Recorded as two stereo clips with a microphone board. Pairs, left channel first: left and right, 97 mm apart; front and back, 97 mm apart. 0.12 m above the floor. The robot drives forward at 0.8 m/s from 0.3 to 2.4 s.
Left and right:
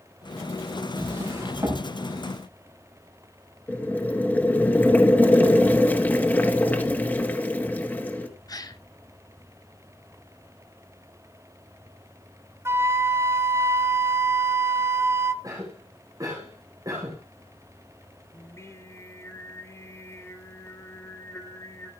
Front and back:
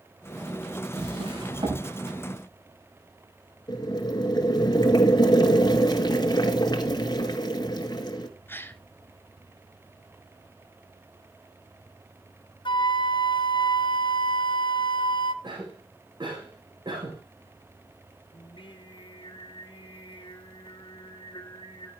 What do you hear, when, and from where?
1.0 s a drawer: 145° right, 6.5 m; by 1.9 s 150° right, 7 m
3.7 s boiling: 25° left, 1.9 m
8.5 s a gasp: 60° left, 1.1 m
12.7 s a flute: 30° right, 0.7 m
15.4 s a cough: 145° right, 6 m
18.3 s singing: 30° left, 2 m